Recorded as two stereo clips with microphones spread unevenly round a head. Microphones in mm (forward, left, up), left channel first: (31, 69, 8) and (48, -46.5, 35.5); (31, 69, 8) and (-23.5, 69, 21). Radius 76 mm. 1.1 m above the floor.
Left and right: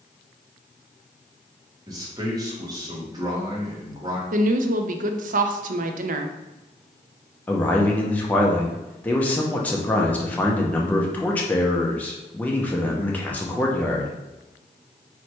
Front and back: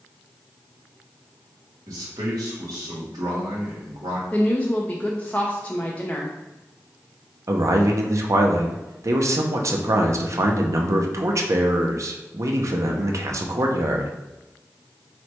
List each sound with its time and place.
1.9 s a man speaking: 145° right, 1.2 m
4.3 s a woman speaking: 75° right, 0.5 m
7.5 s a man speaking: 165° left, 0.7 m